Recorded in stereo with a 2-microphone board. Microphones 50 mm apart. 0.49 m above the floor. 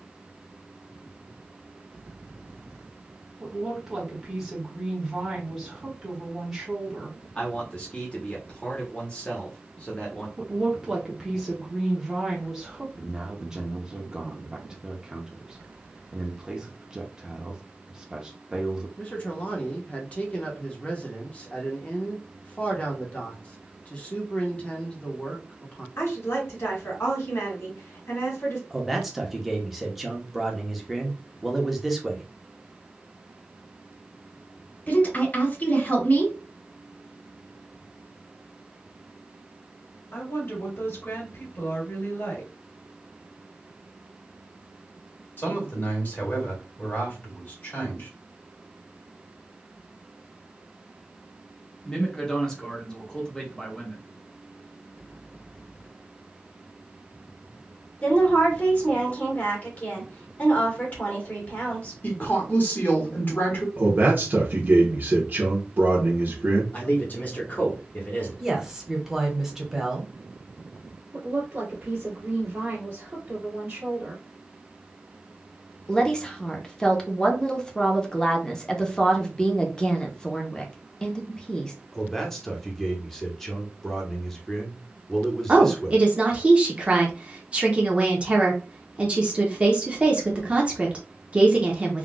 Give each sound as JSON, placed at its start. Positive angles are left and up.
{"t": 3.4, "sound": "a woman speaking", "side_deg": -10, "distance_m": 1.4}
{"t": 7.3, "sound": "a man speaking", "side_deg": 25, "distance_m": 1.0}
{"t": 10.4, "sound": "a woman speaking", "side_deg": -10, "distance_m": 0.7}
{"t": 13.0, "sound": "a man speaking", "side_deg": -10, "distance_m": 0.7}
{"t": 19.0, "sound": "a man speaking", "side_deg": 25, "distance_m": 0.9}
{"t": 26.0, "sound": "a woman speaking", "side_deg": 65, "distance_m": 2.0}
{"t": 28.7, "sound": "a man speaking", "side_deg": -5, "distance_m": 0.7}
{"t": 34.9, "sound": "a woman speaking", "side_deg": 40, "distance_m": 2.5}
{"t": 40.1, "sound": "a woman speaking", "side_deg": 60, "distance_m": 2.0}
{"t": 45.4, "sound": "a man speaking", "side_deg": 45, "distance_m": 2.0}
{"t": 51.9, "sound": "a man speaking", "side_deg": 15, "distance_m": 1.0}
{"t": 58.0, "sound": "a woman speaking", "side_deg": 40, "distance_m": 1.8}
{"t": 62.0, "sound": "a woman speaking", "side_deg": 45, "distance_m": 1.4}
{"t": 63.8, "sound": "a man speaking", "side_deg": -40, "distance_m": 0.9}
{"t": 66.7, "sound": "a man speaking", "side_deg": 35, "distance_m": 1.0}
{"t": 68.4, "sound": "a woman speaking", "side_deg": -10, "distance_m": 1.1}
{"t": 71.1, "sound": "a woman speaking", "side_deg": -35, "distance_m": 1.5}
{"t": 75.9, "sound": "a woman speaking", "side_deg": 15, "distance_m": 0.7}
{"t": 81.9, "sound": "a man speaking", "side_deg": 10, "distance_m": 1.0}
{"t": 85.5, "sound": "a woman speaking", "side_deg": -25, "distance_m": 0.7}